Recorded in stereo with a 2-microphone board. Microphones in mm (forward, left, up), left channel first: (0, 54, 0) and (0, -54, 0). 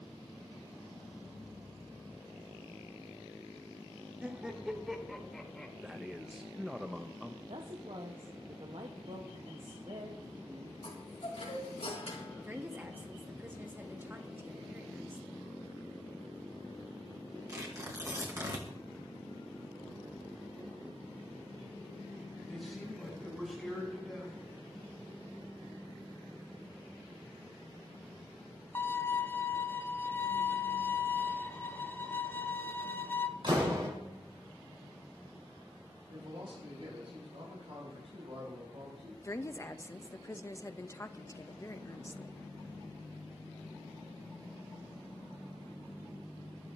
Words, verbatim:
That is not among them. Thus it was that the light broke and spread. During his absence, the prisoners had been talking together very nicely. It seemed like they were scared to death. During his absence, the prisoners had been talking together very earnestly.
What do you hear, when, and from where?
4.2 s laughter: 10° right (ahead or behind), 1.7 m; by 5.7 s 5° left (ahead or behind), 2.5 m
5.8 s a man speaking: 5° right (ahead or behind), 0.7 m
7.5 s a woman speaking: 60° right (ahead or behind), 1.2 m
10.8 s a chime: 80° left, 4 m
12.4 s a woman speaking: 20° right (ahead or behind), 1.4 m
17.5 s tearing paper: 30° right (ahead or behind), 3.5 m
22.5 s a man speaking: centre (ahead or behind), 7 m
28.8 s a violin: 20° left (ahead or behind), 0.8 m
33.4 s a door slam: 50° right (ahead or behind), 5 m
36.1 s a man speaking: 60° right (ahead or behind), 5.5 m
39.2 s a woman speaking: 30° left (ahead or behind), 0.7 m